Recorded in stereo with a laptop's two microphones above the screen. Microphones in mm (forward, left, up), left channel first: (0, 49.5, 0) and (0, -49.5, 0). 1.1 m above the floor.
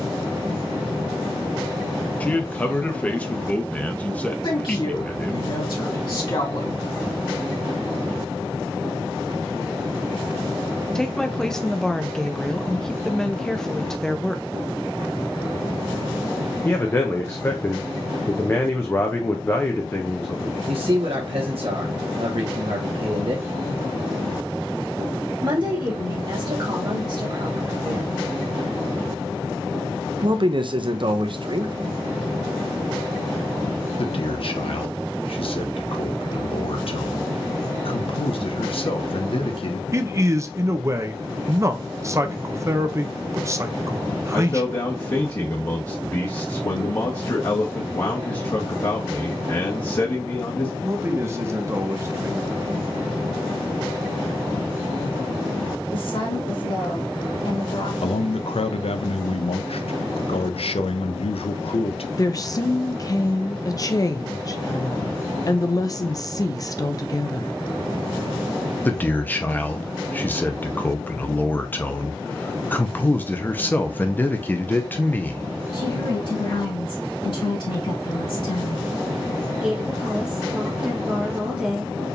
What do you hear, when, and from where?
2.2 s a man speaking: 15° left (ahead or behind), 0.8 m
4.4 s a woman speaking: 55° left (ahead or behind), 3 m
10.9 s a woman speaking: 5° left (ahead or behind), 0.6 m
16.6 s a man speaking: 25° left (ahead or behind), 0.6 m
20.7 s a man speaking: 70° right (ahead or behind), 1.3 m
25.4 s a woman speaking: 50° right (ahead or behind), 1.7 m
30.2 s a man speaking: 55° right (ahead or behind), 0.8 m
34.0 s a man speaking: 65° left (ahead or behind), 1.1 m
39.9 s a man speaking: 30° right (ahead or behind), 0.5 m
44.3 s a man speaking: 40° left (ahead or behind), 1.2 m
50.8 s a man speaking: 25° right (ahead or behind), 1.2 m
55.9 s a woman speaking: 65° left (ahead or behind), 1.9 m
58.0 s a man speaking: 80° left, 0.6 m
62.2 s a woman speaking: 40° left (ahead or behind), 0.7 m
68.8 s a man speaking: 20° left (ahead or behind), 0.8 m
75.7 s a woman speaking: 55° left (ahead or behind), 2.5 m
79.5 s a woman speaking: 10° right (ahead or behind), 1.0 m